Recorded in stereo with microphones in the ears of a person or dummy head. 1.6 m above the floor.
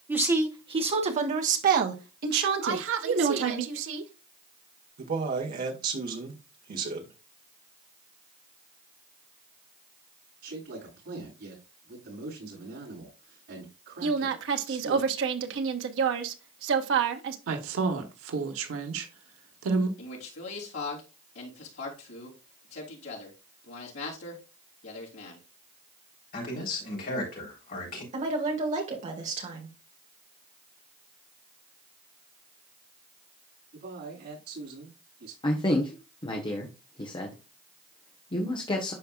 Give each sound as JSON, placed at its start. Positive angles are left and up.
{"t": 0.1, "sound": "a woman speaking", "side_deg": -10, "distance_m": 1.1}
{"t": 2.6, "sound": "a woman speaking", "side_deg": -75, "distance_m": 1.7}
{"t": 5.0, "sound": "a man speaking", "side_deg": -55, "distance_m": 1.9}
{"t": 10.4, "sound": "a man speaking", "side_deg": -65, "distance_m": 6.5}
{"t": 14.0, "sound": "a woman speaking", "side_deg": -70, "distance_m": 1.3}
{"t": 17.5, "sound": "a woman speaking", "side_deg": -85, "distance_m": 1.6}
{"t": 20.0, "sound": "a man speaking", "side_deg": 70, "distance_m": 3.5}
{"t": 26.3, "sound": "a man speaking", "side_deg": 50, "distance_m": 4.0}
{"t": 28.1, "sound": "a woman speaking", "side_deg": -40, "distance_m": 2.0}
{"t": 33.7, "sound": "a man speaking", "side_deg": -65, "distance_m": 6.5}
{"t": 35.4, "sound": "a man speaking", "side_deg": 25, "distance_m": 1.1}